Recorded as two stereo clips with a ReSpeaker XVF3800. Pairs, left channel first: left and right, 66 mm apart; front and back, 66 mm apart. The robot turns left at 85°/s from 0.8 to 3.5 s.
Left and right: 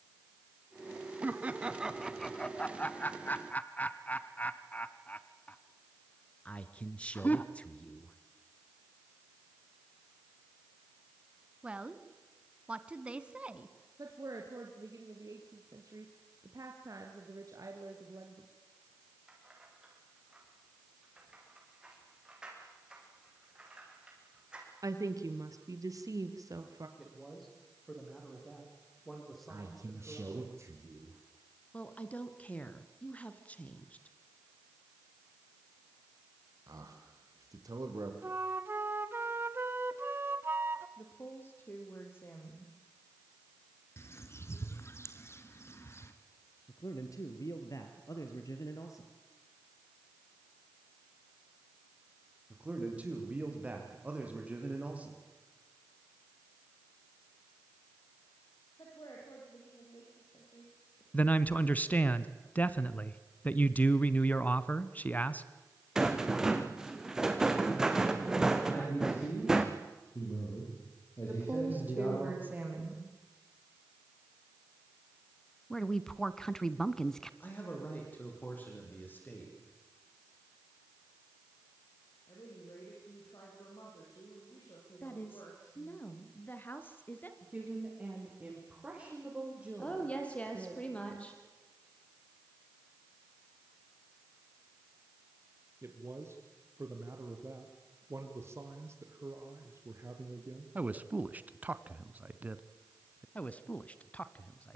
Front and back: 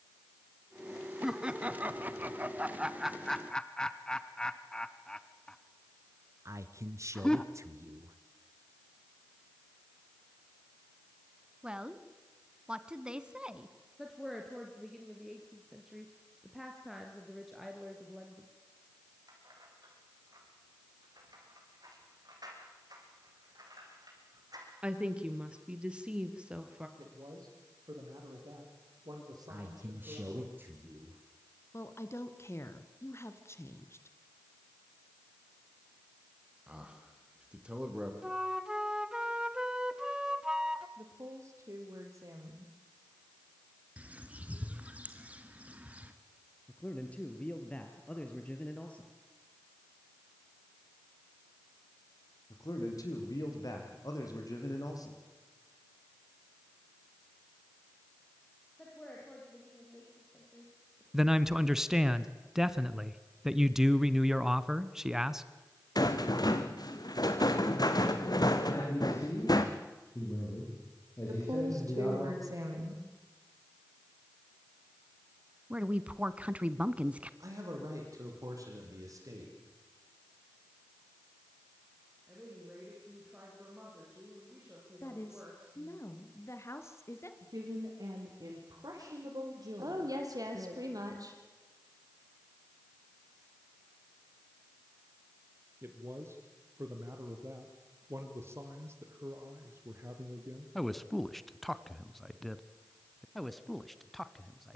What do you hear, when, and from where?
1.2 s laughter: 100° right, 1.1 m; by 7.5 s 65° left, 1.1 m
6.5 s a man speaking: 155° left, 1.8 m
11.6 s a woman speaking: 125° right, 1.5 m
14.0 s a woman speaking: 90° right, 2.5 m
19.3 s keys jangling: 165° right, 6.5 m
24.8 s a woman speaking: 105° right, 3 m
27.0 s a man speaking: straight behind, 8.5 m
29.5 s a man speaking: 125° right, 3.5 m
31.7 s a woman speaking: 30° left, 2.5 m
36.7 s a man speaking: 105° right, 5 m
38.2 s a flute: 105° right, 1.6 m
41.0 s a woman speaking: 145° left, 5.5 m
44.0 s a bird: 120° left, 2 m
46.7 s a man speaking: 70° left, 2.5 m
52.5 s a man speaking: 20° right, 6.5 m
58.8 s a woman speaking: 70° left, 8 m
61.1 s a man speaking: 105° left, 1.1 m
66.0 s a rattle: 10° right, 2.5 m
68.7 s a man speaking: 40° left, 10 m
71.2 s a woman speaking: 150° right, 7.5 m
75.7 s a woman speaking: 155° left, 1.1 m
77.4 s a man speaking: 150° left, 8.5 m
82.3 s a woman speaking: 110° left, 8.5 m
85.0 s a woman speaking: 35° left, 2.5 m
87.4 s a woman speaking: 165° right, 7.5 m
89.8 s a woman speaking: 160° left, 6 m
95.8 s a man speaking: 135° right, 4 m
100.8 s a man speaking: 85° right, 1.2 m
103.3 s a man speaking: 85° left, 1.1 m